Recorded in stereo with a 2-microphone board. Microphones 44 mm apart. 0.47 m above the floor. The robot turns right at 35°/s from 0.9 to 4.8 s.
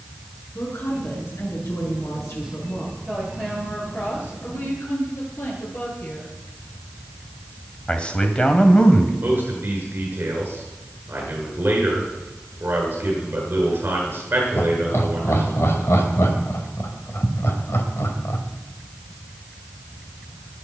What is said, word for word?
Grow confidence and enjoy the monsters that look. Shall I clamber across, or will you come to the plank above here? I slid down a moon. Most of these details I noted later, for I was given but little time to speculate on the wonders.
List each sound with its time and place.
0.6 s a woman speaking: 65° left, 7 m; by 3.0 s 135° left, 7 m
3.1 s a woman speaking: straight ahead, 8 m; by 6.4 s 60° left, 8 m
7.9 s a man speaking: 25° left (ahead or behind), 2 m
9.2 s a man speaking: 45° right (ahead or behind), 8 m
14.6 s laughter: 65° left (ahead or behind), 3 m